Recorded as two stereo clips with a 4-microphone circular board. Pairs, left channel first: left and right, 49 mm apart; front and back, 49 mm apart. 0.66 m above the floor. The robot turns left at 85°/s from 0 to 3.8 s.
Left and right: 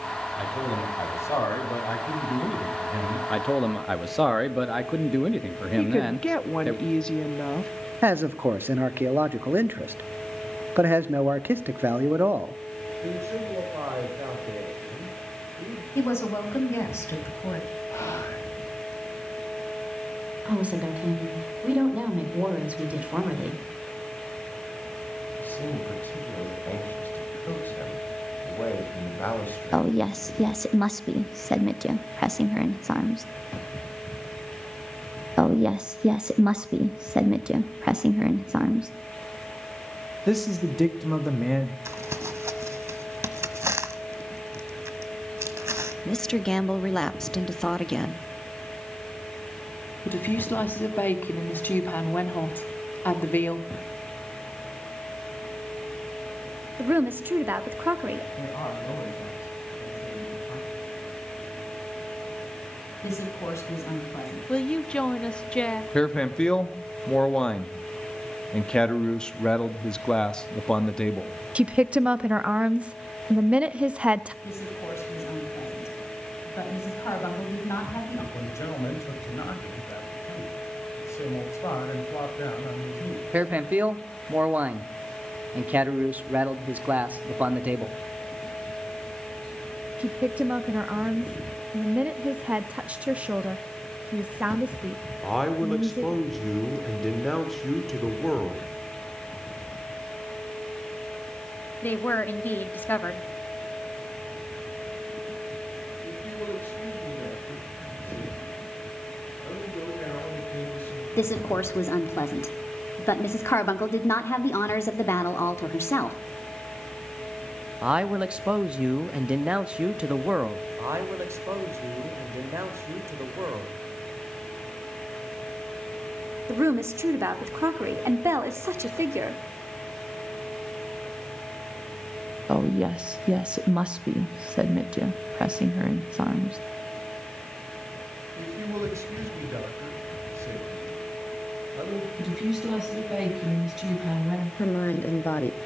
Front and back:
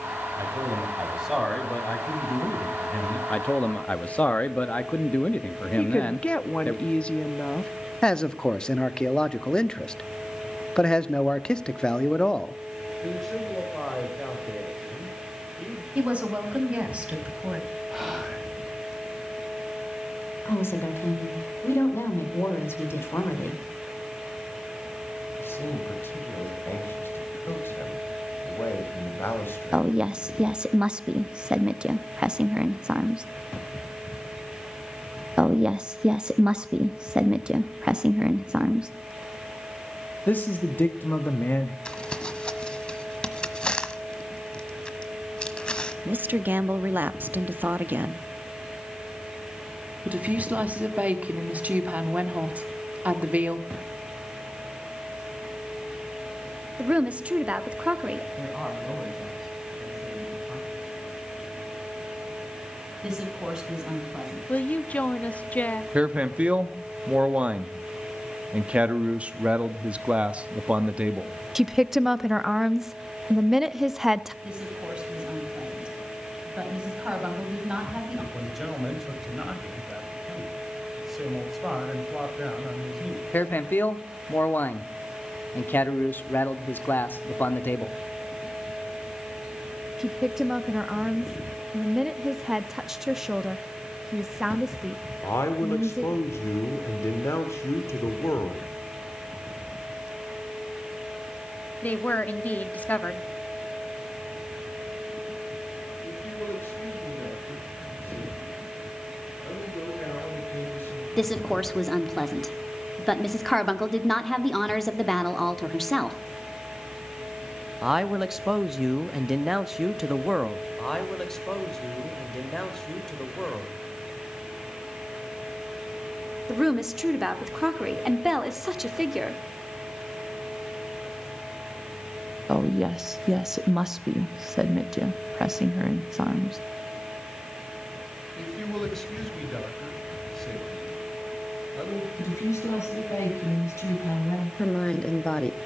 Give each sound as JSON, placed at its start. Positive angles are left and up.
{"t": 0.4, "sound": "a man speaking", "azimuth_deg": 180, "distance_m": 4.0}
{"t": 3.3, "sound": "a man speaking", "azimuth_deg": 35, "distance_m": 0.6}
{"t": 5.8, "sound": "a woman speaking", "azimuth_deg": 30, "distance_m": 0.8}
{"t": 8.0, "sound": "a man speaking", "azimuth_deg": -70, "distance_m": 0.8}
{"t": 13.0, "sound": "a man speaking", "azimuth_deg": -85, "distance_m": 2.5}
{"t": 15.9, "sound": "a woman speaking", "azimuth_deg": 115, "distance_m": 4.0}
{"t": 17.9, "sound": "whispering", "azimuth_deg": 95, "distance_m": 5.0}
{"t": 20.4, "sound": "a woman speaking", "azimuth_deg": -30, "distance_m": 2.5}
{"t": 25.4, "sound": "a man speaking", "azimuth_deg": 40, "distance_m": 3.5}
{"t": 29.7, "sound": "a woman speaking", "azimuth_deg": 170, "distance_m": 0.6}
{"t": 35.4, "sound": "a woman speaking", "azimuth_deg": -135, "distance_m": 0.6}
{"t": 40.3, "sound": "a man speaking", "azimuth_deg": -5, "distance_m": 1.2}
{"t": 41.9, "sound": "crumpling", "azimuth_deg": -70, "distance_m": 1.2}
{"t": 46.0, "sound": "a woman speaking", "azimuth_deg": 165, "distance_m": 0.7}
{"t": 50.0, "sound": "a woman speaking", "azimuth_deg": 130, "distance_m": 1.7}
{"t": 56.8, "sound": "a woman speaking", "azimuth_deg": -125, "distance_m": 1.1}
{"t": 58.4, "sound": "a man speaking", "azimuth_deg": 95, "distance_m": 4.0}
{"t": 63.0, "sound": "a woman speaking", "azimuth_deg": 105, "distance_m": 5.0}
{"t": 64.5, "sound": "a woman speaking", "azimuth_deg": 30, "distance_m": 0.7}
{"t": 65.9, "sound": "a man speaking", "azimuth_deg": 145, "distance_m": 1.0}
{"t": 71.5, "sound": "a woman speaking", "azimuth_deg": -110, "distance_m": 0.5}
{"t": 74.4, "sound": "a woman speaking", "azimuth_deg": 110, "distance_m": 4.5}
{"t": 78.3, "sound": "a man speaking", "azimuth_deg": 90, "distance_m": 3.5}
{"t": 83.3, "sound": "a man speaking", "azimuth_deg": -40, "distance_m": 1.2}
{"t": 90.0, "sound": "a woman speaking", "azimuth_deg": -110, "distance_m": 0.6}
{"t": 95.2, "sound": "a man speaking", "azimuth_deg": 0, "distance_m": 1.5}
{"t": 101.8, "sound": "a woman speaking", "azimuth_deg": 50, "distance_m": 1.1}
{"t": 106.0, "sound": "a man speaking", "azimuth_deg": 40, "distance_m": 8.0}
{"t": 111.2, "sound": "a woman speaking", "azimuth_deg": 85, "distance_m": 1.4}
{"t": 117.8, "sound": "a man speaking", "azimuth_deg": -110, "distance_m": 0.6}
{"t": 120.8, "sound": "a man speaking", "azimuth_deg": -80, "distance_m": 2.5}
{"t": 126.5, "sound": "a woman speaking", "azimuth_deg": -100, "distance_m": 1.5}
{"t": 132.5, "sound": "a woman speaking", "azimuth_deg": -110, "distance_m": 0.6}
{"t": 138.4, "sound": "a man speaking", "azimuth_deg": -85, "distance_m": 3.0}
{"t": 142.2, "sound": "a woman speaking", "azimuth_deg": -10, "distance_m": 8.5}
{"t": 144.6, "sound": "a woman speaking", "azimuth_deg": 65, "distance_m": 0.8}